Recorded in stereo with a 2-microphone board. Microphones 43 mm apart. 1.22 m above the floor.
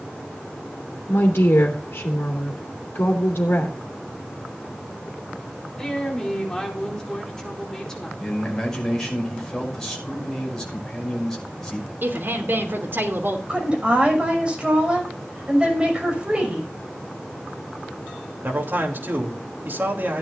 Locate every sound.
1.1 s a woman speaking: 75° left (ahead or behind), 2.5 m
5.8 s a woman speaking: 15° left (ahead or behind), 4 m
8.2 s a man speaking: 10° left (ahead or behind), 6 m
12.0 s a woman speaking: 60° right (ahead or behind), 3 m
13.5 s a woman speaking: 25° right (ahead or behind), 6 m
18.4 s a man speaking: 55° right (ahead or behind), 3 m